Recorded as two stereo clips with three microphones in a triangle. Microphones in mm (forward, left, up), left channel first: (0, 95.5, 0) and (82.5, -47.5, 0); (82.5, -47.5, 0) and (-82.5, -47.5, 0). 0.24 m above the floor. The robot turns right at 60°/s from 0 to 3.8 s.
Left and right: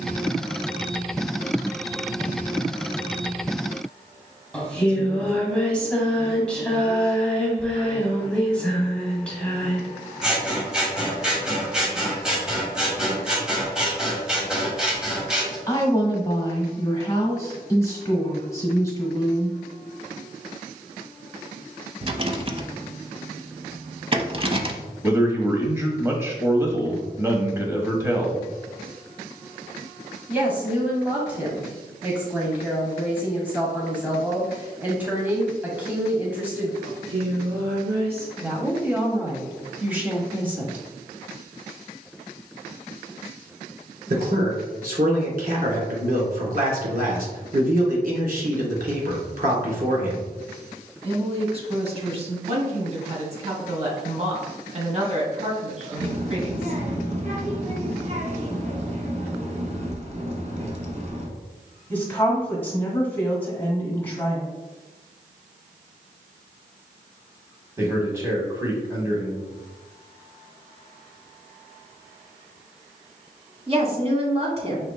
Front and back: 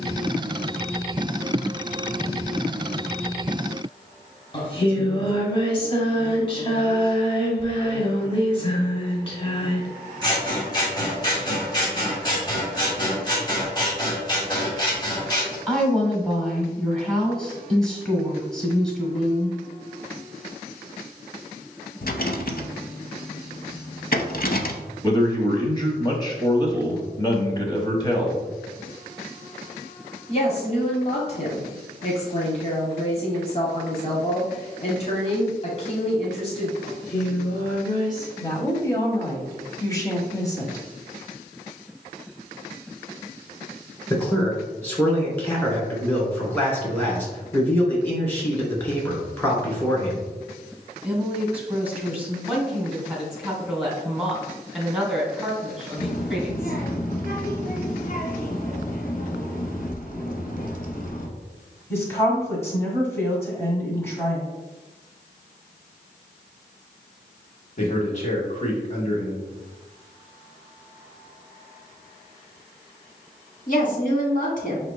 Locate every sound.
4.5 s singing: 40° left, 1.2 m
10.2 s scissors: 20° left, 1.3 m
15.7 s a woman speaking: 80° left, 1.6 m
22.0 s a rattle: 5° right, 0.6 m
25.0 s a man speaking: 5° right, 1.1 m
30.3 s a woman speaking: 15° left, 1.2 m
36.8 s singing: 70° right, 2.5 m
38.4 s a woman speaking: straight ahead, 1.3 m
44.1 s a man speaking: 80° right, 2 m
51.0 s a woman speaking: 100° right, 1.8 m
52.5 s a woman speaking: 95° right, 2 m
56.0 s a child speaking: 20° right, 1.5 m
61.9 s a woman speaking: 55° left, 1.7 m
67.8 s a man speaking: 10° left, 1.5 m
73.7 s a woman speaking: 15° right, 1.9 m